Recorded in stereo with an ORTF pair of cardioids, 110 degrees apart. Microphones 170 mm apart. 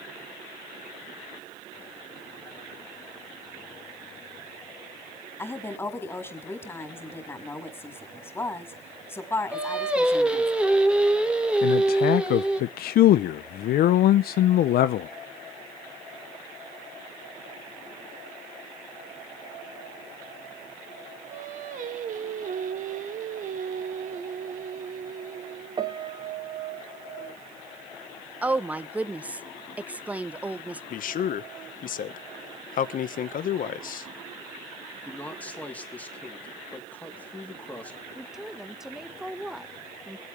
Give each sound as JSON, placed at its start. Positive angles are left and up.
{"t": 5.4, "sound": "a woman speaking", "azimuth_deg": 15, "distance_m": 4.5}
{"t": 9.5, "sound": "singing", "azimuth_deg": -5, "distance_m": 2.0}
{"t": 11.6, "sound": "a man speaking", "azimuth_deg": 65, "distance_m": 0.7}
{"t": 21.3, "sound": "singing", "azimuth_deg": -55, "distance_m": 2.0}
{"t": 25.8, "sound": "a piano", "azimuth_deg": -25, "distance_m": 1.1}
{"t": 28.4, "sound": "a woman speaking", "azimuth_deg": -10, "distance_m": 0.9}
{"t": 30.9, "sound": "a man speaking", "azimuth_deg": 55, "distance_m": 1.5}
{"t": 35.0, "sound": "a man speaking", "azimuth_deg": 10, "distance_m": 3.5}
{"t": 38.1, "sound": "a woman speaking", "azimuth_deg": 0, "distance_m": 1.2}